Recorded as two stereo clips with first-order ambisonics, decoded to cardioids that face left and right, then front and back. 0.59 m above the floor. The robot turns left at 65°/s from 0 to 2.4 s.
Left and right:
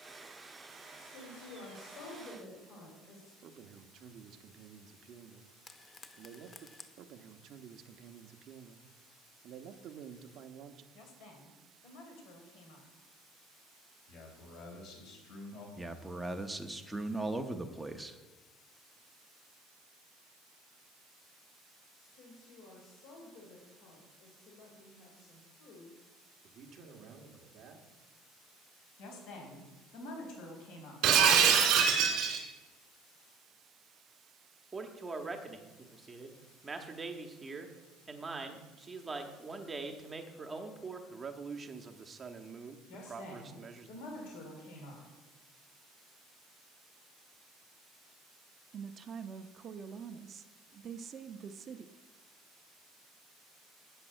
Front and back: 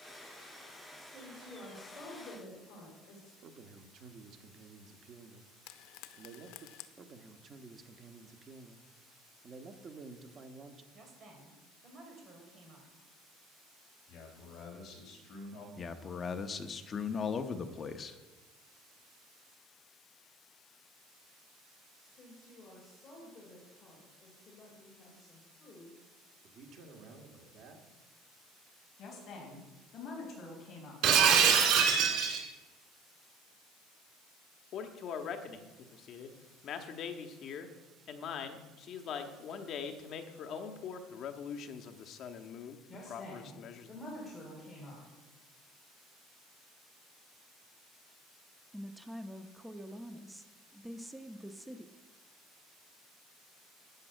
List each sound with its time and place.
1.0 s a woman speaking: 135° left, 3 m; by 3.3 s 40° left, 3 m
3.4 s a man speaking: 135° right, 1.0 m
5.7 s frying: 20° left, 0.6 m
7.0 s a man speaking: 125° right, 0.8 m
10.9 s a woman speaking: 125° left, 3 m
14.1 s a man speaking: 55° left, 3.5 m
15.8 s a man speaking: straight ahead, 0.6 m
22.0 s a woman speaking: 70° left, 2.5 m
26.4 s a man speaking: 145° right, 1.7 m
29.0 s a woman speaking: 65° left, 4 m
31.0 s breaking glass: 140° right, 2.5 m
34.7 s a man speaking: 15° right, 1.0 m
41.1 s a man speaking: 25° right, 0.7 m
42.9 s a woman speaking: 85° left, 2.5 m
48.7 s a woman speaking: 100° right, 0.6 m